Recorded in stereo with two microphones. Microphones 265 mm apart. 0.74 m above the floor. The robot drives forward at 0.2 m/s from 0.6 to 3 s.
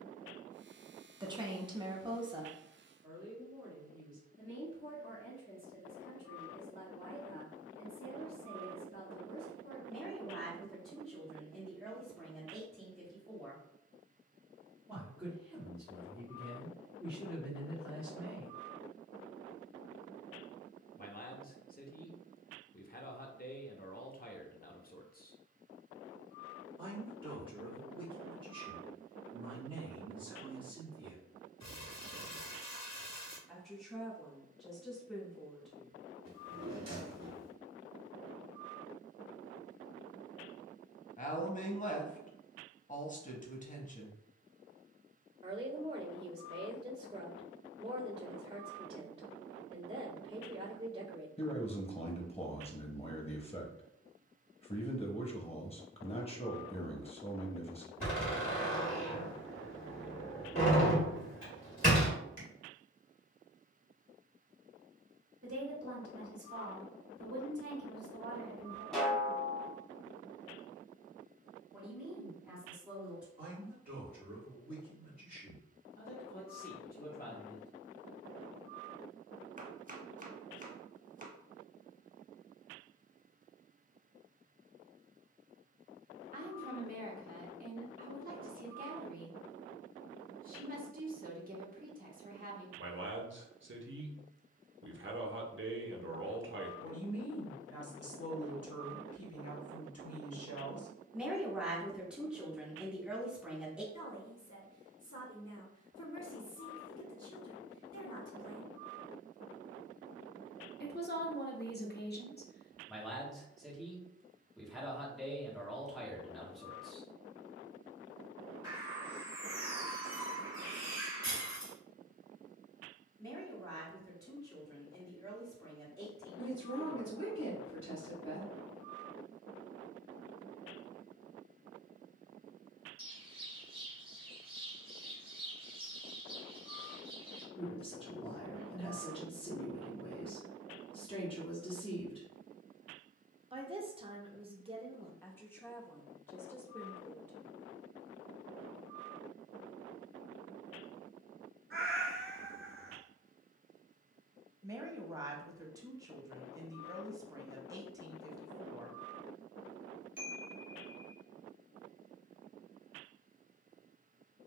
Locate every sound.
1.2 s a woman speaking: 15° right (ahead or behind), 0.6 m
3.0 s a woman speaking: 15° right (ahead or behind), 1.6 m
4.4 s a woman speaking: 50° left (ahead or behind), 1.4 m
9.9 s a woman speaking: centre (ahead or behind), 1.1 m
14.9 s a man speaking: 10° right (ahead or behind), 1.6 m
21.0 s a man speaking: 35° left (ahead or behind), 0.5 m
26.8 s a man speaking: 20° right (ahead or behind), 1.8 m
31.6 s crumpling: 80° left, 0.6 m
33.5 s a woman speaking: centre (ahead or behind), 0.8 m
36.2 s a drawer: 75° right (ahead or behind), 1.3 m
41.2 s a woman speaking: 30° left (ahead or behind), 0.7 m
45.4 s a woman speaking: 25° right (ahead or behind), 1.9 m
51.4 s a man speaking: 20° left (ahead or behind), 0.5 m
58.0 s a door slam: 55° left (ahead or behind), 1.8 m
62.4 s tapping: 45° right (ahead or behind), 1.7 m
65.4 s a woman speaking: 60° right (ahead or behind), 1.4 m
68.9 s a snare drum: centre (ahead or behind), 1.2 m
71.7 s a woman speaking: 5° right (ahead or behind), 1.9 m
73.4 s a man speaking: 35° right (ahead or behind), 1.3 m
76.0 s a man speaking: 35° left (ahead or behind), 0.7 m
79.6 s chopping: 30° right (ahead or behind), 0.6 m
86.3 s a woman speaking: 35° right (ahead or behind), 0.9 m
92.8 s a man speaking: 50° right (ahead or behind), 0.6 m
96.8 s a woman speaking: 60° left (ahead or behind), 1.0 m
101.1 s a woman speaking: 5° right (ahead or behind), 0.8 m
103.9 s a woman speaking: 70° left (ahead or behind), 1.3 m
110.8 s a woman speaking: 40° left (ahead or behind), 0.7 m
112.9 s a man speaking: centre (ahead or behind), 1.0 m
118.6 s a bird: 15° right (ahead or behind), 1.7 m
121.2 s breaking glass: 85° right, 0.9 m
123.2 s a woman speaking: 15° left (ahead or behind), 1.3 m
126.4 s a woman speaking: 50° left (ahead or behind), 1.4 m
133.0 s a bird: 20° right (ahead or behind), 0.8 m
137.6 s a woman speaking: 20° left (ahead or behind), 1.2 m
143.5 s a woman speaking: 20° right (ahead or behind), 0.5 m
145.2 s a woman speaking: 10° left (ahead or behind), 0.5 m
151.7 s a cat meowing: 50° right (ahead or behind), 1.0 m
154.6 s a woman speaking: 15° right (ahead or behind), 0.6 m
160.2 s a chime: 5° right (ahead or behind), 0.8 m